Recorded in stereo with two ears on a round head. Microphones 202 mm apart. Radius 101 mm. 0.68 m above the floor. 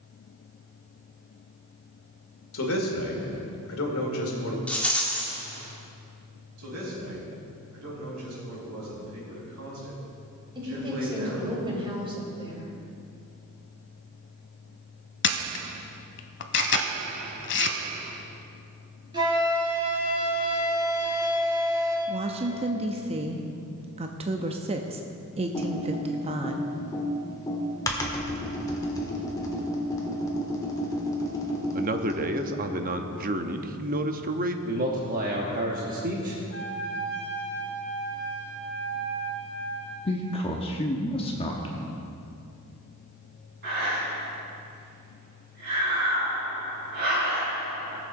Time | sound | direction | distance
2.5 | a man speaking | 70° left (ahead or behind) | 2 m
4.7 | a rattle | 5° left (ahead or behind) | 1.7 m
6.6 | a man speaking | 75° right (ahead or behind) | 4.5 m
10.6 | a woman speaking | 25° right (ahead or behind) | 2.5 m
15.2 | a camera shutter | 55° left (ahead or behind) | 0.8 m
19.1 | a flute | 20° right (ahead or behind) | 3.5 m
22.1 | a woman speaking | 25° right (ahead or behind) | 0.6 m
25.5 | typing on a keyboard | 15° left (ahead or behind) | 1.6 m
31.8 | a man speaking | 40° right (ahead or behind) | 0.7 m
34.6 | a man speaking | 40° right (ahead or behind) | 1.1 m
36.5 | a trumpet | 55° left (ahead or behind) | 3 m
40.0 | a man speaking | 25° left (ahead or behind) | 0.9 m
43.6 | breathing | 45° right (ahead or behind) | 5 m